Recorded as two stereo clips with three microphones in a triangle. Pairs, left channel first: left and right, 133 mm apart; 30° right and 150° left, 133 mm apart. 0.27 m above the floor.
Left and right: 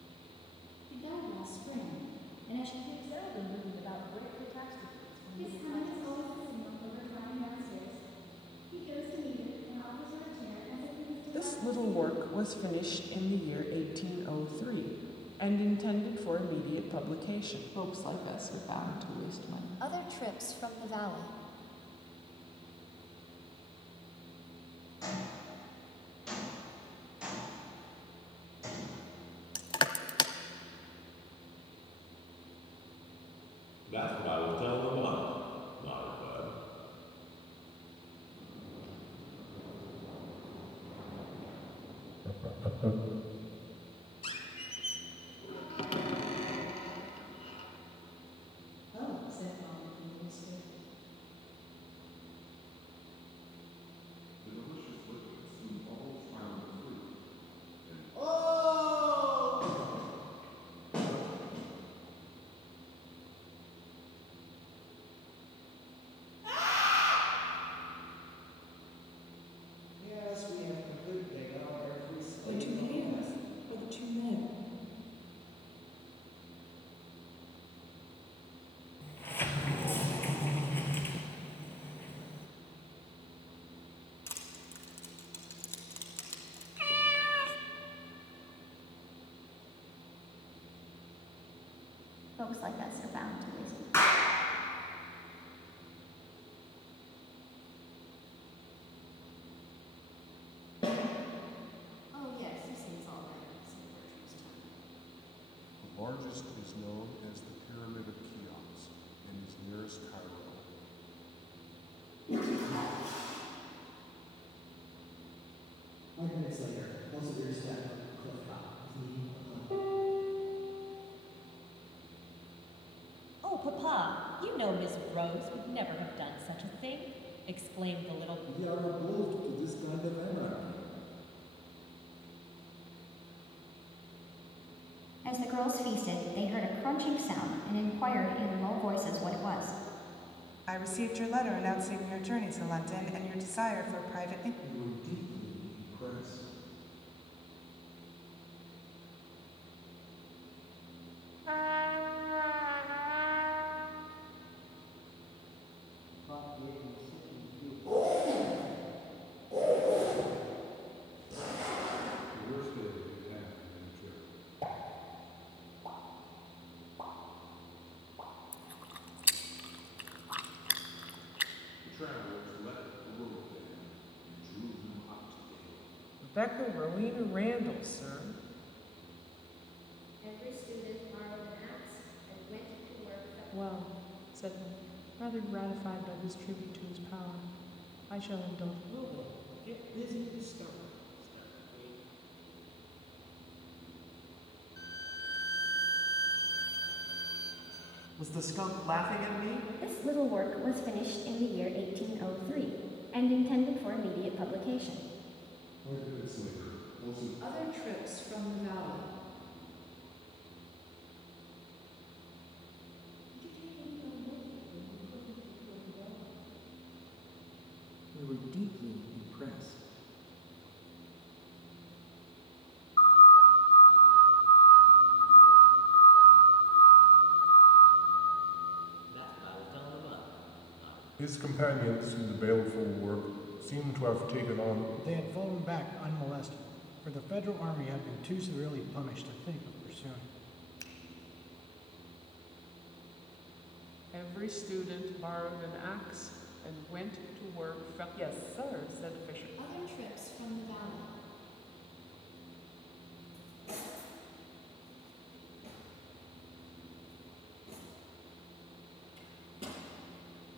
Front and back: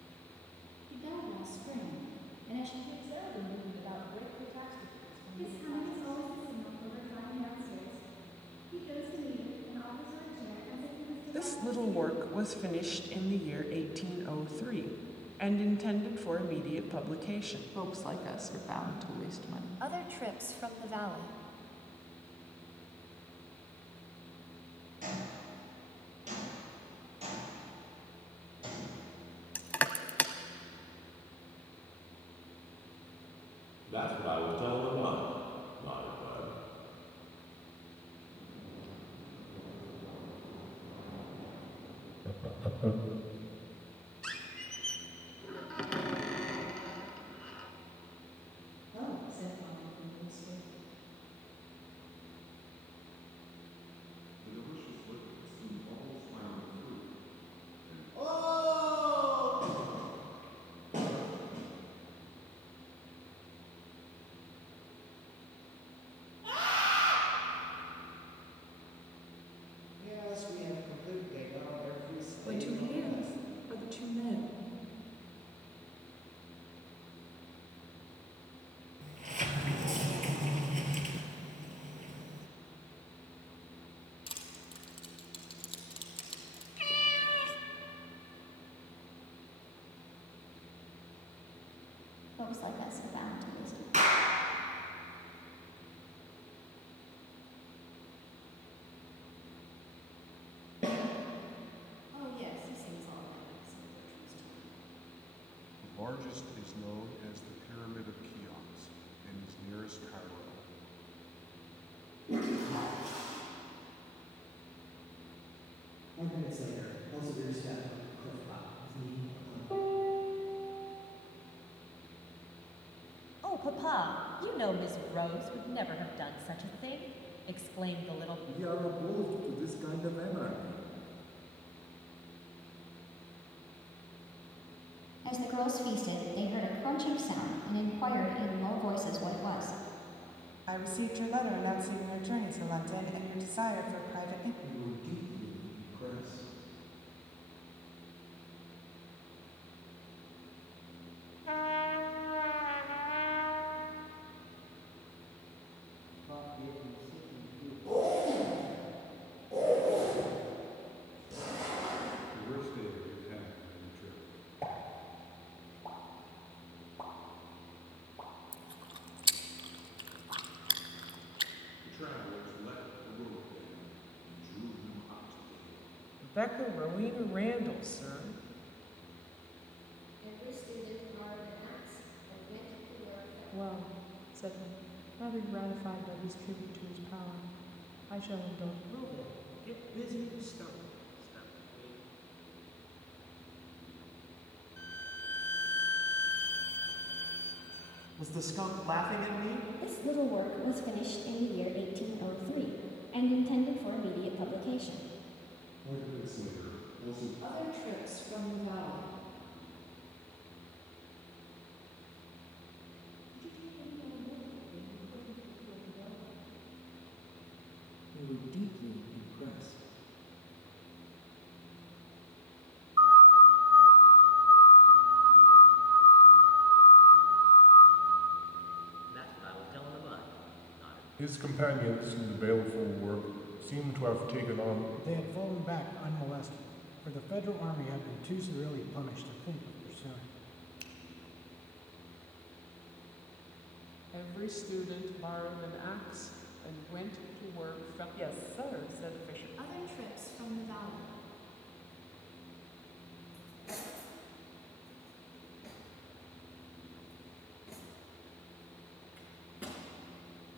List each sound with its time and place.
0.9 s a woman speaking: 125° left, 4 m
2.8 s a woman speaking: 125° left, 1.6 m
5.4 s a woman speaking: 135° right, 3.5 m
11.3 s a woman speaking: 65° left, 1.2 m
17.8 s a woman speaking: 55° left, 1.6 m
19.8 s a woman speaking: 95° left, 1.0 m
25.0 s footsteps: 150° left, 3.5 m; by 28.9 s 155° right, 5.5 m
29.6 s crushing: 45° left, 0.6 m
33.9 s a man speaking: 95° left, 5 m
38.3 s snoring: 165° right, 4 m
42.2 s laughter: 120° right, 1.2 m
44.2 s a squeak: 55° left, 1.3 m
48.9 s a woman speaking: 145° left, 5 m
54.4 s a man speaking: 165° left, 5 m
58.1 s a shout: 170° right, 4.5 m
59.6 s a thud: 170° left, 6.5 m
66.4 s a scream: 155° right, 5 m
70.0 s a man speaking: 130° left, 5.5 m
72.5 s a woman speaking: 70° left, 3 m
79.0 s a sliding door: 160° left, 1.3 m
84.3 s crushing: 15° left, 1.8 m
86.8 s a cat meowing: 15° right, 0.7 m
92.4 s a woman speaking: 15° right, 2 m
93.9 s a clap: 160° left, 3 m
100.8 s a snare drum: 140° left, 4 m
102.1 s a woman speaking: 145° left, 2.5 m
105.8 s a man speaking: 75° left, 1.5 m
112.3 s a toilet flushing: 125° left, 7.5 m
116.2 s a man speaking: 135° right, 5.5 m
119.7 s a piano: 120° right, 4 m
123.4 s a woman speaking: 80° right, 1.4 m
128.5 s a man speaking: 80° left, 3 m
135.2 s a woman speaking: 15° left, 2.5 m
140.7 s a woman speaking: straight behind, 1.6 m
144.6 s a woman speaking: 160° left, 7.5 m
151.5 s a trumpet: 50° right, 0.6 m
156.1 s a man speaking: 135° left, 2 m
157.8 s a zipper: 145° right, 6 m
162.3 s a man speaking: 120° right, 4.5 m
164.6 s a pop: 135° right, 3 m
168.5 s chewing: 165° right, 0.6 m
171.8 s a man speaking: 170° left, 6 m
176.2 s a woman speaking: 35° left, 1.1 m
180.2 s a woman speaking: 165° right, 5.5 m
183.5 s a woman speaking: 175° left, 1.0 m
188.9 s a man speaking: 115° right, 3.5 m
194.8 s a violin: 35° left, 0.5 m
198.2 s a man speaking: 155° right, 2.5 m
199.8 s a woman speaking: 15° right, 1.4 m
205.8 s a man speaking: 165° left, 5 m
207.4 s a woman speaking: 175° right, 5 m
213.3 s a woman speaking: 145° right, 5 m
218.1 s a woman speaking: 10° right, 2 m
223.0 s a siren: 115° left, 4 m; by 227.8 s 100° left, 10 m
229.1 s a man speaking: 55° left, 2.5 m
231.2 s a man speaking: 105° left, 1.5 m
235.0 s a man speaking: 15° right, 0.9 m
240.8 s a finger snap: 140° left, 1.1 m
244.1 s a woman speaking: 15° right, 1.0 m
248.2 s a woman speaking: 30° left, 1.4 m
249.6 s a woman speaking: 80° left, 3 m
253.3 s cutlery clinking: 120° right, 3 m
259.2 s a microwave: 130° right, 3.5 m